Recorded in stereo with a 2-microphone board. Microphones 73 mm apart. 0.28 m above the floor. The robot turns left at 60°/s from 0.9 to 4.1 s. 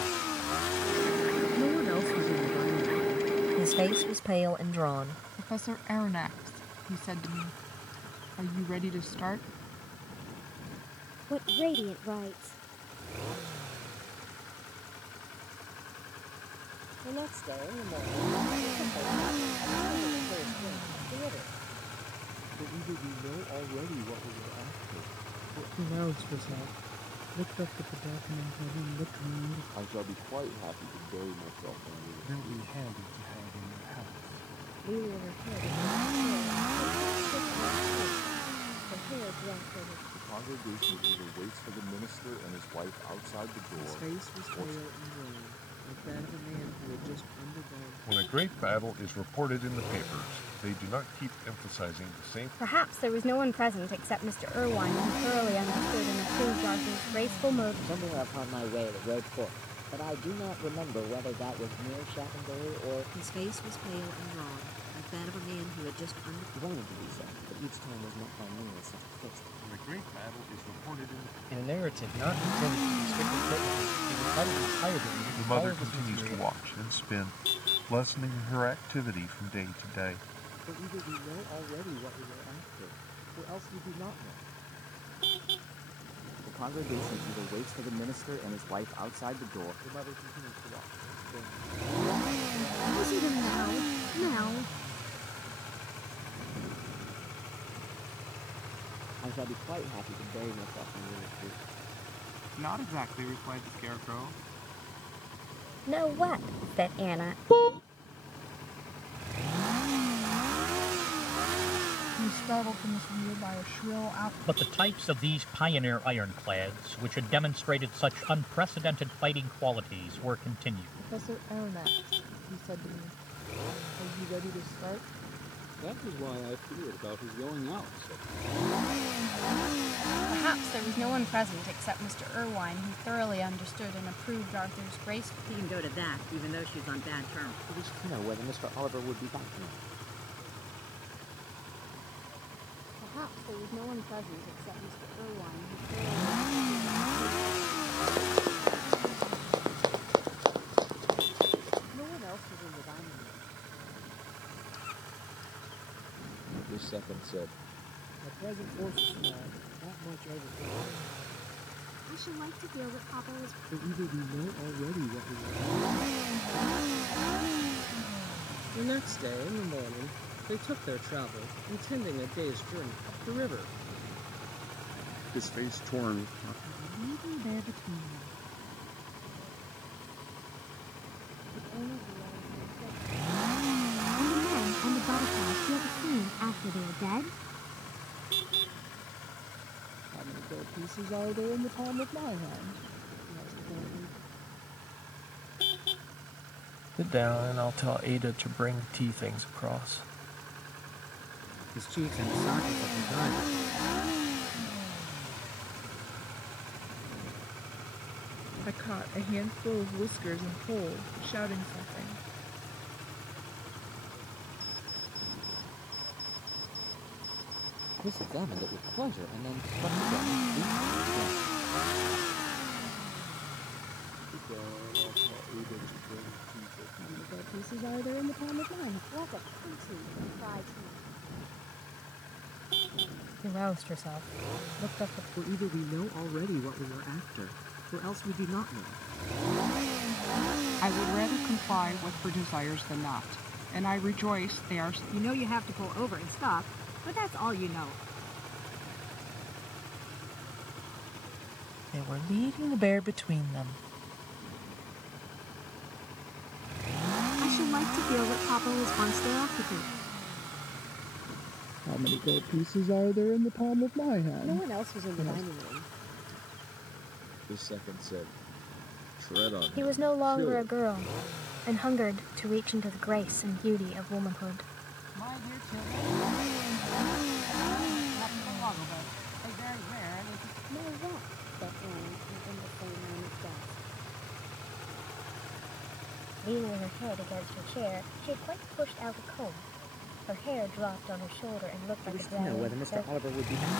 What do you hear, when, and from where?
1.6 s a woman speaking: 175° left; by 3.3 s 75° left
3.6 s a woman speaking: 15° right (ahead or behind); by 5.2 s 20° right (ahead or behind)
5.4 s a woman speaking: 15° left (ahead or behind)
11.3 s a woman speaking: centre (ahead or behind)
17.0 s a man speaking: 35° right (ahead or behind)
22.6 s a man speaking: 85° right
25.8 s a woman speaking: 75° right (ahead or behind)
29.8 s a man speaking: 75° right (ahead or behind)
32.2 s a man speaking: 30° right (ahead or behind)
34.8 s a woman speaking: 25° left (ahead or behind)
40.1 s a man speaking: 45° left (ahead or behind)
43.8 s a woman speaking: centre (ahead or behind)
48.1 s a man speaking: 20° left (ahead or behind)
52.6 s a woman speaking: 30° left (ahead or behind)
57.8 s a man speaking: 15° right (ahead or behind)
63.1 s a woman speaking: centre (ahead or behind)
66.5 s a man speaking: 40° right (ahead or behind)
69.6 s a man speaking: 10° right (ahead or behind)
71.5 s a man speaking: 10° right (ahead or behind)
75.4 s a man speaking: 30° left (ahead or behind)
80.7 s a man speaking: 55° right (ahead or behind)
86.5 s a man speaking: 60° right (ahead or behind)
89.8 s a man speaking: 45° right (ahead or behind)
93.0 s a woman speaking: 60° left (ahead or behind)
99.2 s a man speaking: 20° right (ahead or behind)
102.6 s a man speaking: 30° right (ahead or behind)
105.9 s a woman speaking: 15° right (ahead or behind)
107.5 s a car horn: 80° left
112.2 s a man speaking: 15° left (ahead or behind)
114.5 s a man speaking: 15° right (ahead or behind)
121.0 s a woman speaking: 65° right (ahead or behind)
125.8 s a man speaking: 20° right (ahead or behind)
130.3 s a woman speaking: 5° left (ahead or behind)
135.5 s a woman speaking: 30° left (ahead or behind)
137.7 s a man speaking: 70° right (ahead or behind)
143.0 s a woman speaking: 50° right (ahead or behind)
148.1 s running footsteps: 50° right (ahead or behind); by 151.8 s 75° right (ahead or behind)
151.9 s a woman speaking: 30° right (ahead or behind)
156.7 s a man speaking: 15° right (ahead or behind)
158.2 s a man speaking: 25° left (ahead or behind)
162.1 s a woman speaking: 65° right (ahead or behind)
163.7 s a man speaking: 45° right (ahead or behind)
168.8 s a man speaking: 65° right (ahead or behind)
175.3 s a man speaking: 60° left (ahead or behind)
176.6 s a woman speaking: 55° right (ahead or behind)
181.5 s a woman speaking: 15° right (ahead or behind)
184.2 s a woman speaking: 30° right (ahead or behind)
190.1 s a woman speaking: 60° right (ahead or behind)
197.0 s a man speaking: 25° right (ahead or behind)
201.8 s a man speaking: centre (ahead or behind)
208.6 s a woman speaking: 20° left (ahead or behind)
214.6 s an alarm clock: 35° right (ahead or behind)
218.0 s a man speaking: 55° right (ahead or behind)
224.3 s a man speaking: 70° right (ahead or behind)
227.0 s a woman speaking: 75° left (ahead or behind)
229.1 s a woman speaking: 60° right (ahead or behind)
233.4 s a woman speaking: centre (ahead or behind)
235.4 s a man speaking: 45° left (ahead or behind)
240.8 s a woman speaking: 20° left (ahead or behind)
245.1 s a woman speaking: 25° left (ahead or behind)
251.9 s a woman speaking: 5° right (ahead or behind)
257.4 s a woman speaking: 40° right (ahead or behind)
261.9 s a woman speaking: 45° left (ahead or behind)
264.4 s a woman speaking: 45° right (ahead or behind)
267.5 s a man speaking: 70° right (ahead or behind)
269.8 s a woman speaking: 25° right (ahead or behind)
275.1 s a man speaking: 55° left (ahead or behind)
280.7 s a woman speaking: 65° right (ahead or behind)
286.4 s a woman speaking: 20° left (ahead or behind)
292.0 s a man speaking: 40° right (ahead or behind)